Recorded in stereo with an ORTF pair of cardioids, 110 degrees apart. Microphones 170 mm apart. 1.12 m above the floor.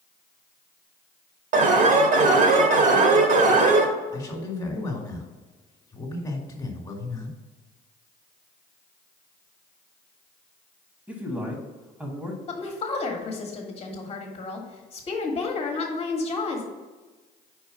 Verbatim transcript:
I shall do very well now. He will be back to dinner, will he not? If you like, I will work. But my father, persisted the gentle-hearted girl. Spear and banner are not in Lion's jaws.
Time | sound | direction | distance
1.5 | an alarm | 50° right | 1.3 m
4.1 | a man speaking | 20° left | 1.9 m
11.1 | a man speaking | 5° right | 1.4 m
12.5 | a woman speaking | 35° left | 1.8 m